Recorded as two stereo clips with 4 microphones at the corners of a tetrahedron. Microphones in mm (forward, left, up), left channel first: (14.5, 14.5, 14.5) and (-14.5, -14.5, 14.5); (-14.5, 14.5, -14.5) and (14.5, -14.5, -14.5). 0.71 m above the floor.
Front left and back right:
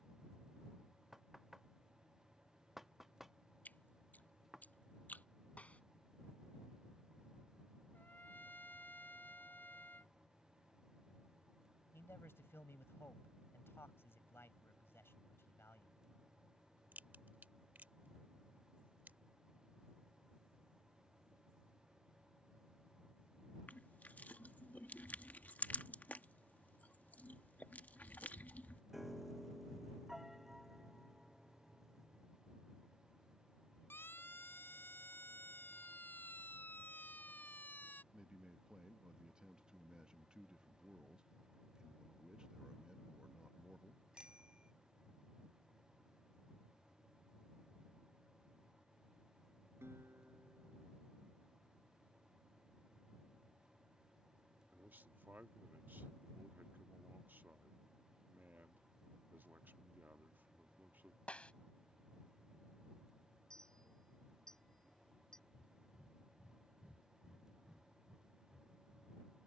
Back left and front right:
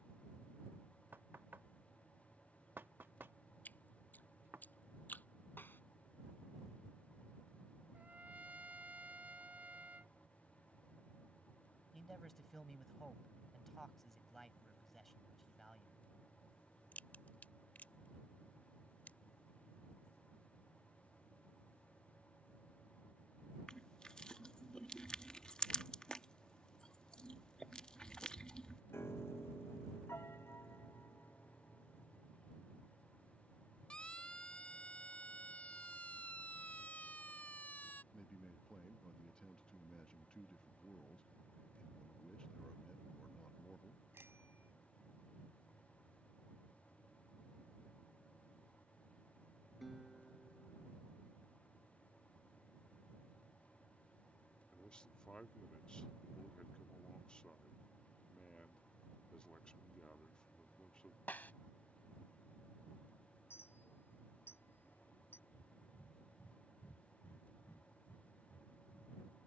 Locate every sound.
1.1 s knocking: 55° right
3.6 s dripping: 90° left
5.6 s a snare drum: 100° left
7.9 s a trumpet: 5° left
11.9 s a man speaking: 50° left
16.9 s a crack: straight behind
23.7 s crushing: 70° left
28.9 s a piano: 140° left
33.9 s a siren: 70° left; by 38.0 s 85° left
38.1 s a man speaking: 175° left
44.1 s a bicycle bell: 70° right
49.8 s a guitar: 135° right
54.7 s a man speaking: 165° right
61.3 s a snare drum: 100° left
63.5 s a clink: 120° left
65.5 s breathing: 150° left